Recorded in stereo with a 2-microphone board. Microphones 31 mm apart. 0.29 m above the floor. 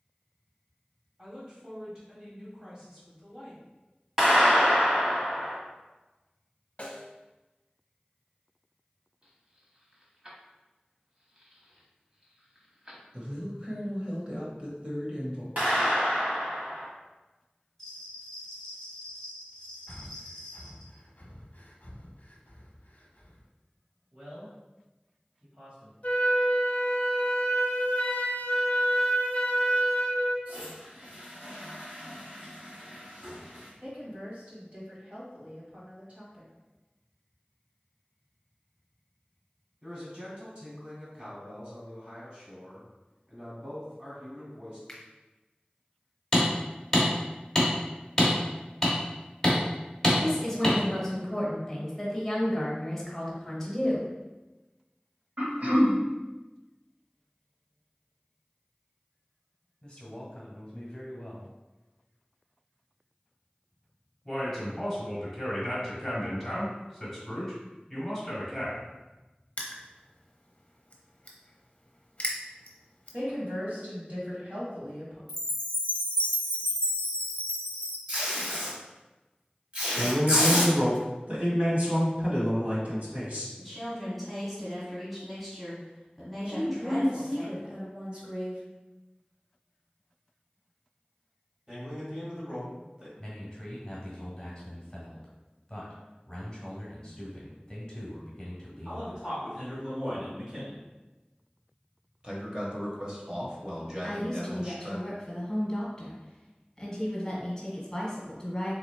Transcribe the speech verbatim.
I looked forward to any new crisis with delight. The little colonel held out the third envelope. Well, he paused with it. They conversed and differed helpfully upon other topics. There was a gentle tinkling of cowbells on the Ohio shore, and on both our human voices. This is one of the most important things that the young gardener is called upon to do. Mister Walcott knows me very well. Why, it's impossible to carry that to Camden Town, said Scrooge. You must have a cab. They conversed and differed helpfully upon. Hanging upon the rope, the eight men swung pendulum-like in space. The children tasted after each mixture, but made a dreadful secret out of one's grave. Dangling at the end of the rope, they... Many a tree have these old axemen felled, but, round-shouldered and stooping, they too were beginning to lean. I'll have a talk with Henry Lemoyne and McKinnon. Tiger got the request off while Jack I used to get to work for the home doctor, and he would let me take his bicycle to ride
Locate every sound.
1.2 s a woman speaking: 25° right (ahead or behind), 1.7 m
4.2 s a clap: 15° right (ahead or behind), 1.5 m
6.8 s a snare drum: 45° left (ahead or behind), 0.7 m
9.2 s keys jangling: 25° right (ahead or behind), 1.0 m
13.1 s a woman speaking: 30° right (ahead or behind), 1.0 m
15.6 s a clap: 50° right (ahead or behind), 1.7 m
17.8 s a bell: 20° left (ahead or behind), 1.1 m
19.9 s breathing: 55° left (ahead or behind), 0.5 m
24.1 s a man speaking: 40° right (ahead or behind), 1.8 m
26.0 s a flute: 50° left (ahead or behind), 0.6 m
30.4 s a toilet flushing: 40° right (ahead or behind), 1.6 m
33.8 s a woman speaking: 45° right (ahead or behind), 1.3 m
39.8 s a man speaking: 35° right (ahead or behind), 2.0 m
44.9 s a finger snap: 15° left (ahead or behind), 0.9 m
46.3 s hammering: 10° left (ahead or behind), 1.3 m
50.2 s a woman speaking: 5° left (ahead or behind), 1.3 m
55.4 s throat clearing: 50° right (ahead or behind), 0.8 m
59.8 s a man speaking: 20° left (ahead or behind), 1.5 m
64.2 s a man speaking: centre (ahead or behind), 1.5 m
69.6 s crushing: 45° left (ahead or behind), 0.7 m
73.1 s a woman speaking: 50° right (ahead or behind), 1.6 m
75.3 s a chime: 80° right, 0.5 m
78.1 s tape being pulled: 35° right (ahead or behind), 1.9 m
80.0 s a man speaking: 50° right (ahead or behind), 1.6 m
83.6 s a woman speaking: centre (ahead or behind), 1.6 m
86.5 s a woman speaking: 30° right (ahead or behind), 1.3 m
91.7 s a man speaking: 25° right (ahead or behind), 1.6 m
93.2 s a man speaking: 20° left (ahead or behind), 1.5 m
98.8 s a man speaking: 20° right (ahead or behind), 1.8 m
102.2 s a man speaking: 20° right (ahead or behind), 0.9 m
104.0 s a woman speaking: 15° left (ahead or behind), 1.2 m